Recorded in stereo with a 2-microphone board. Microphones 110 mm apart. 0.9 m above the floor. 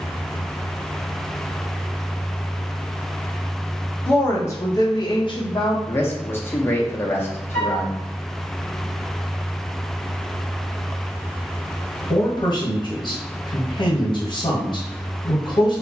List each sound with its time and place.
4.1 s a woman speaking: 20° left (ahead or behind), 1.1 m; by 5.8 s 50° left (ahead or behind), 0.7 m
5.9 s a man speaking: 20° left (ahead or behind), 0.5 m
7.5 s a flute: 5° right (ahead or behind), 1.7 m
12.1 s a man speaking: 45° left (ahead or behind), 1.0 m